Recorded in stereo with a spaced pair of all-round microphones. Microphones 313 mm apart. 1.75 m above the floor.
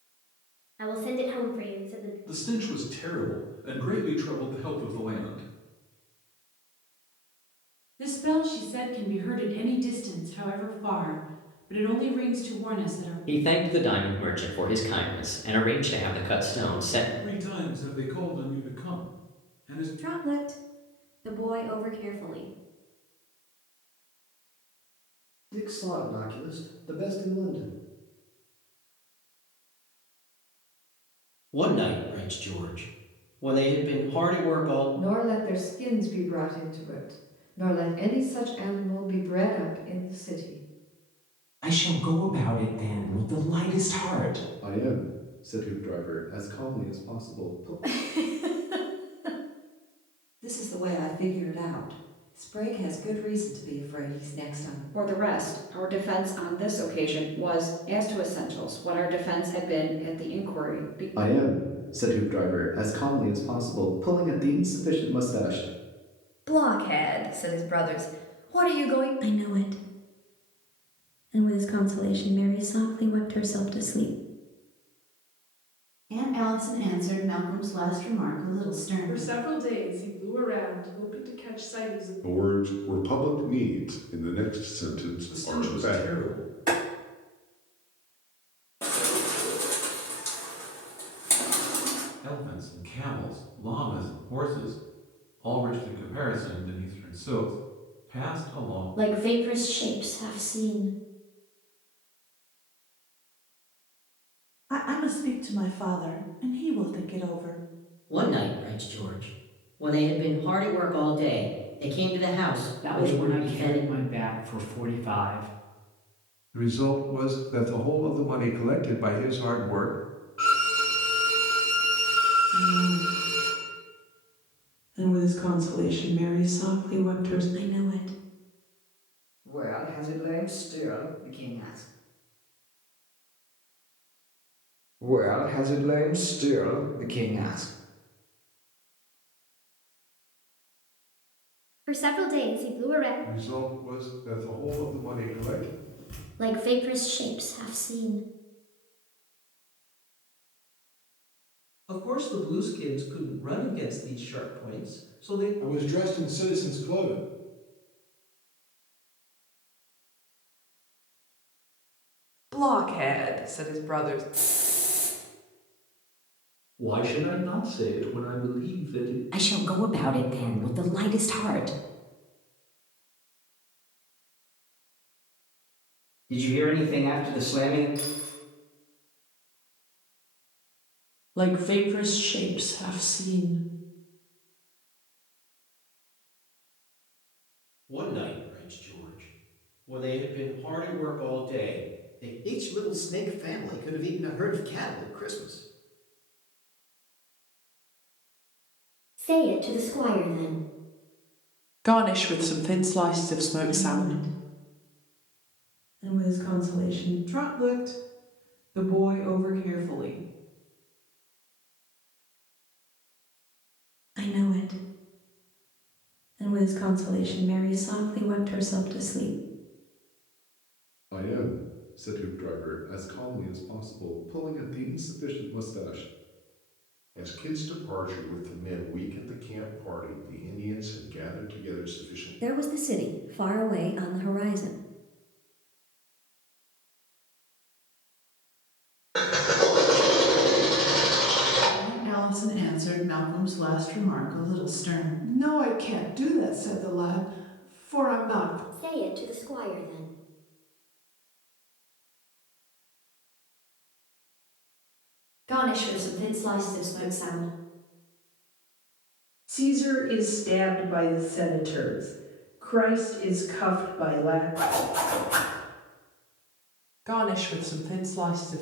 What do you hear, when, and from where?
0.8 s a woman speaking: 30° right (ahead or behind), 0.7 m; by 2.2 s centre (ahead or behind), 1.4 m
2.3 s a man speaking: 5° left (ahead or behind), 1.5 m
8.0 s a woman speaking: 45° left (ahead or behind), 1.3 m
13.3 s a man speaking: 25° left (ahead or behind), 0.7 m
17.2 s a man speaking: 45° left (ahead or behind), 0.7 m
20.0 s a woman speaking: 45° right (ahead or behind), 0.8 m
25.5 s a man speaking: 15° left (ahead or behind), 1.0 m
31.5 s a man speaking: 25° left (ahead or behind), 0.9 m
35.0 s a woman speaking: 30° left (ahead or behind), 1.3 m
41.6 s a woman speaking: 10° left (ahead or behind), 1.8 m
44.6 s a man speaking: 30° left (ahead or behind), 1.3 m
47.8 s a giggle: 10° right (ahead or behind), 0.7 m
50.4 s a woman speaking: 25° left (ahead or behind), 1.6 m
54.9 s a woman speaking: 40° right (ahead or behind), 1.5 m
61.2 s a man speaking: 10° right (ahead or behind), 0.9 m
66.5 s a woman speaking: 35° left (ahead or behind), 0.6 m
69.2 s a woman speaking: 40° left (ahead or behind), 0.5 m
76.1 s a woman speaking: 50° right (ahead or behind), 1.7 m
79.1 s a woman speaking: 45° left (ahead or behind), 1.6 m
82.2 s a man speaking: 25° left (ahead or behind), 0.8 m
85.3 s a man speaking: 40° left (ahead or behind), 1.6 m
86.7 s boiling: 25° right (ahead or behind), 1.9 m
88.8 s a bird: 10° left (ahead or behind), 1.2 m
92.2 s a man speaking: 50° right (ahead or behind), 1.3 m
99.0 s a woman speaking: 20° right (ahead or behind), 1.2 m
104.7 s a woman speaking: 10° left (ahead or behind), 0.9 m
108.1 s a man speaking: 35° left (ahead or behind), 1.4 m
112.8 s a man speaking: 25° right (ahead or behind), 1.0 m
116.5 s a man speaking: 85° left, 0.8 m
120.4 s a violin: 45° right (ahead or behind), 0.9 m
122.5 s a woman speaking: centre (ahead or behind), 1.9 m
127.5 s a woman speaking: 45° right (ahead or behind), 0.8 m
129.4 s a man speaking: 60° left (ahead or behind), 1.1 m
135.0 s a man speaking: 25° right (ahead or behind), 0.6 m
141.9 s a woman speaking: 50° right (ahead or behind), 0.5 m
143.2 s a man speaking: 5° right (ahead or behind), 1.9 m
144.7 s dripping: 40° left (ahead or behind), 1.6 m
146.4 s a woman speaking: 40° right (ahead or behind), 0.6 m
151.9 s a woman speaking: 65° left (ahead or behind), 1.6 m
155.6 s a man speaking: 30° left (ahead or behind), 1.4 m
162.5 s a woman speaking: centre (ahead or behind), 0.7 m
164.3 s a hiss: 5° right (ahead or behind), 1.0 m
166.8 s a man speaking: 60° left (ahead or behind), 1.3 m
169.3 s a woman speaking: centre (ahead or behind), 0.8 m
176.3 s a man speaking: 70° left (ahead or behind), 1.2 m
177.9 s a dropped coin: 30° left (ahead or behind), 1.7 m
181.4 s a woman speaking: 15° left (ahead or behind), 0.8 m
187.9 s a man speaking: 30° left (ahead or behind), 2.0 m
192.4 s a man speaking: 45° left (ahead or behind), 0.8 m
199.2 s a woman speaking: 25° right (ahead or behind), 0.8 m
201.8 s a woman speaking: centre (ahead or behind), 0.5 m
203.7 s a woman speaking: 10° right (ahead or behind), 1.8 m
207.3 s a woman speaking: 65° right (ahead or behind), 0.8 m
214.2 s a woman speaking: centre (ahead or behind), 1.1 m
221.1 s a man speaking: 35° left (ahead or behind), 1.0 m
227.2 s a man speaking: 20° right (ahead or behind), 1.5 m
232.4 s a woman speaking: 30° right (ahead or behind), 0.5 m
239.2 s a drill: centre (ahead or behind), 0.8 m
241.8 s a woman speaking: 55° left (ahead or behind), 1.0 m
245.2 s a woman speaking: 55° right (ahead or behind), 1.0 m
248.7 s a woman speaking: 15° right (ahead or behind), 0.7 m
255.5 s a woman speaking: 20° left (ahead or behind), 1.8 m
259.5 s a woman speaking: 15° left (ahead or behind), 1.8 m
264.6 s a zipper: 5° right (ahead or behind), 1.7 m
267.1 s a woman speaking: 10° right (ahead or behind), 0.8 m